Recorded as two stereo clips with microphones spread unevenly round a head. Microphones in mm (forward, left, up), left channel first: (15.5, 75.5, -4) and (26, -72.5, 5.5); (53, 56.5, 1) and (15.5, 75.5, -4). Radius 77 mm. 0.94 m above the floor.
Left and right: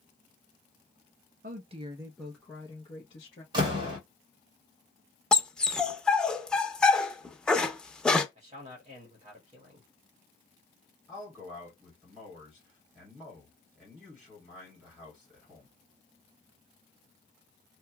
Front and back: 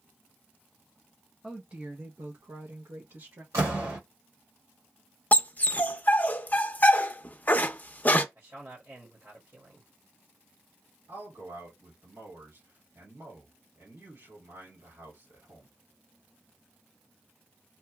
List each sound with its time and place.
1.4 s a woman speaking: 120° right, 0.6 m; by 3.4 s 145° left, 1.1 m
3.5 s a door slam: 150° right, 1.1 m
5.3 s a dog barking: 5° left, 0.5 m
8.3 s a man speaking: 150° right, 1.1 m
11.1 s a man speaking: 170° right, 1.8 m